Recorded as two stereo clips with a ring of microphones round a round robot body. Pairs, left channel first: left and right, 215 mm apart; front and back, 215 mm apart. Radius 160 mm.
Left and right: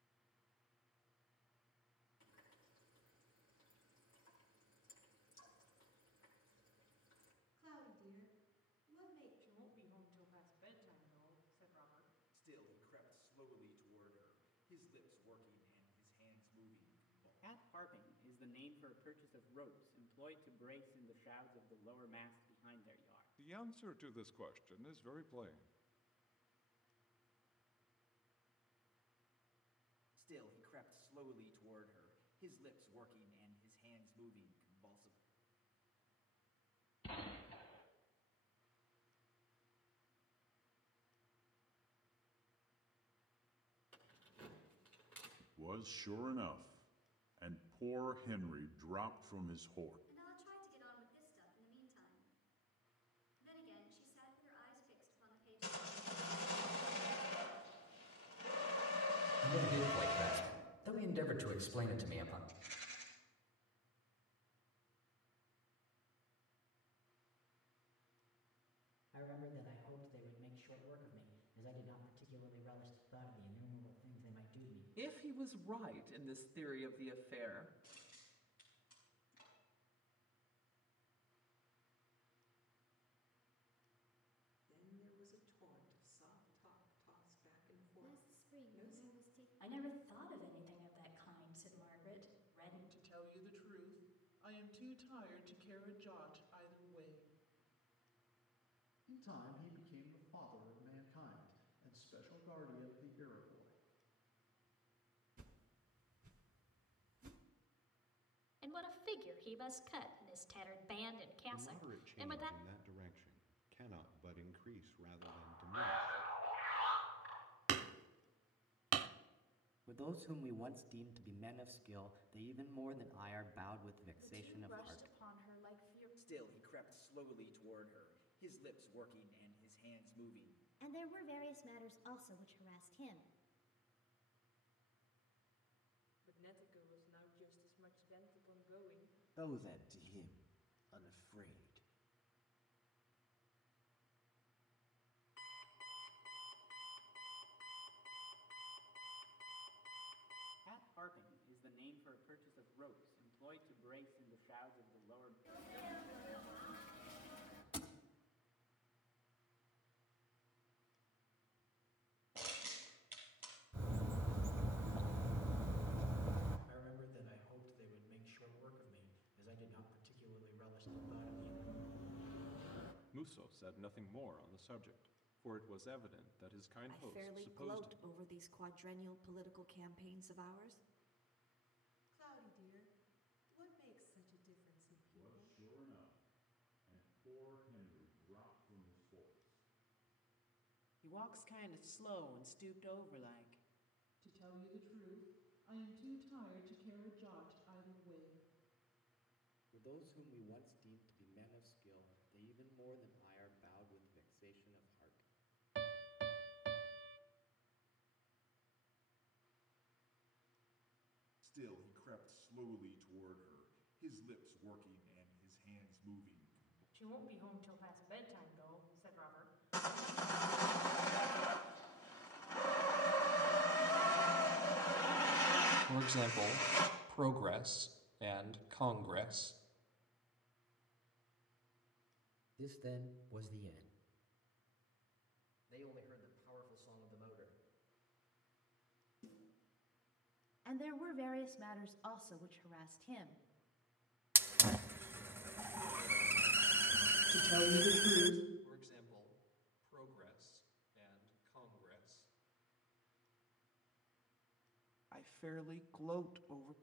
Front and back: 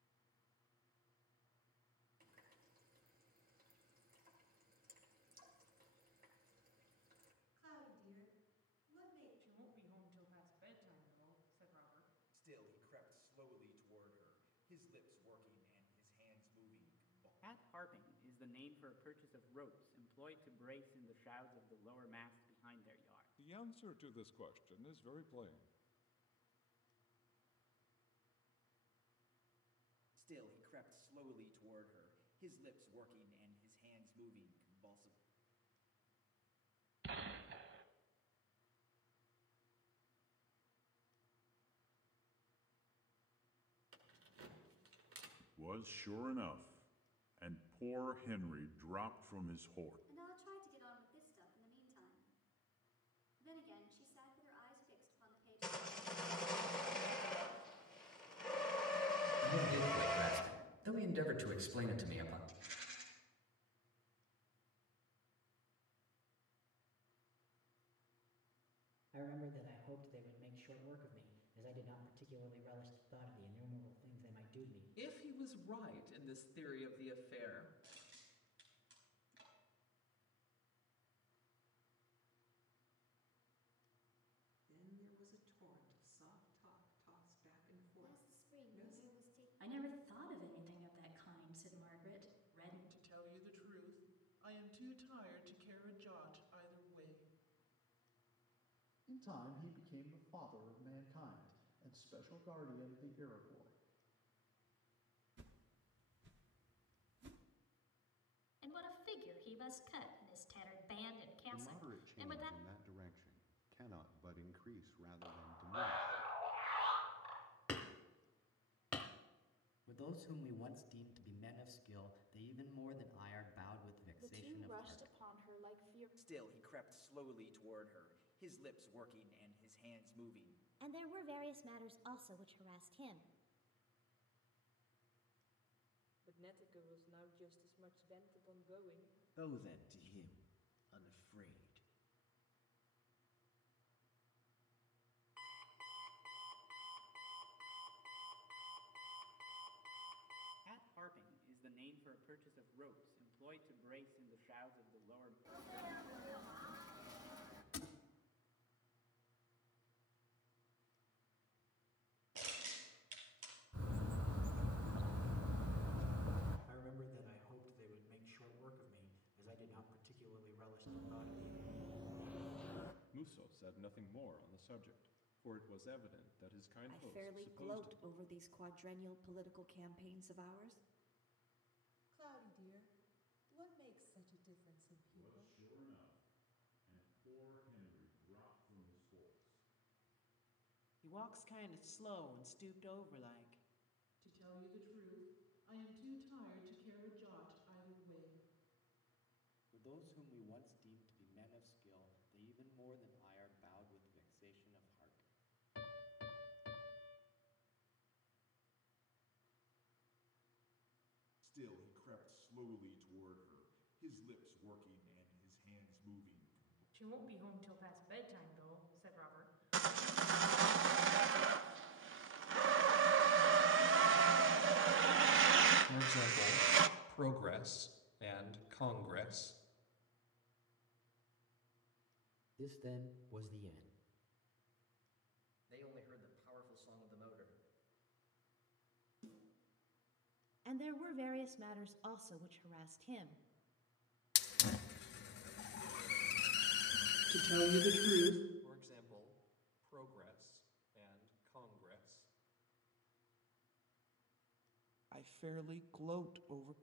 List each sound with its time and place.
2.2 s a running tap: 135° left, 2.5 m
7.6 s a woman speaking: 170° right, 8 m
9.4 s a woman speaking: 145° left, 4.5 m
12.3 s a man speaking: 135° left, 3 m
17.4 s a man speaking: 80° left, 1.3 m
23.4 s a man speaking: 10° left, 0.5 m
30.2 s a man speaking: 170° right, 1.2 m
37.0 s a gunshot: 160° left, 0.7 m
43.9 s keys jangling: 175° left, 1.8 m
45.4 s a man speaking: 120° right, 0.5 m
50.1 s a woman speaking: 110° left, 8 m
55.6 s sawing: 90° left, 3.5 m
59.4 s a man speaking: 170° left, 4 m
62.5 s a rattle: 175° left, 4.5 m
69.1 s a man speaking: 135° left, 1.8 m
75.0 s a woman speaking: 10° right, 1.4 m
77.8 s crushing: 150° left, 4.5 m
84.7 s a woman speaking: 165° left, 6.5 m
88.0 s a woman speaking: 120° left, 6.5 m
89.6 s a woman speaking: 170° left, 5 m
92.9 s a woman speaking: straight behind, 2.5 m
99.1 s a man speaking: 110° left, 3 m
105.4 s a whoosh: 145° right, 0.8 m
108.6 s a woman speaking: 5° right, 1.9 m
111.5 s a man speaking: 115° right, 0.7 m
115.2 s a man speaking: 120° left, 7 m
117.7 s hammering: 85° right, 0.6 m
119.9 s a man speaking: 10° right, 1.4 m
124.2 s a woman speaking: 120° left, 1.9 m
126.2 s a man speaking: 90° left, 1.5 m
130.8 s a woman speaking: 130° left, 1.0 m
136.2 s a woman speaking: 115° left, 1.9 m
139.4 s a man speaking: 20° left, 0.9 m
145.4 s an alarm clock: 95° left, 2.5 m
150.7 s a man speaking: 150° left, 1.3 m
155.4 s a sneeze: 115° left, 1.4 m
157.7 s a thud: 25° left, 1.5 m
162.3 s crushing: 175° right, 4.5 m
163.7 s a bird: 135° right, 1.5 m
166.7 s a man speaking: 100° left, 5.5 m
170.9 s running footsteps: 175° left, 1.3 m; by 172.9 s 75° left, 1.5 m
173.1 s a man speaking: 5° left, 0.7 m
176.9 s a woman speaking: 135° right, 0.7 m
182.1 s a woman speaking: 110° left, 3 m
184.9 s a man speaking: 160° right, 5 m
191.0 s a woman speaking: 50° left, 1.3 m
194.2 s a woman speaking: 170° right, 3 m
199.7 s a man speaking: 55° left, 1.9 m
205.8 s a piano: 50° right, 0.5 m
211.4 s a man speaking: 125° right, 1.5 m
216.9 s a woman speaking: 160° left, 3 m
219.7 s sawing: 165° left, 0.6 m
225.9 s a man speaking: 25° right, 1.1 m
232.6 s a man speaking: 130° right, 0.9 m
235.7 s a man speaking: 150° left, 3 m
239.2 s a snare drum: 155° left, 3 m
240.7 s a woman speaking: 170° left, 0.9 m
244.3 s a hiss: 10° right, 0.6 m
247.3 s a woman speaking: 160° right, 1.5 m
248.6 s a man speaking: 100° left, 3 m
255.1 s a woman speaking: 165° left, 0.5 m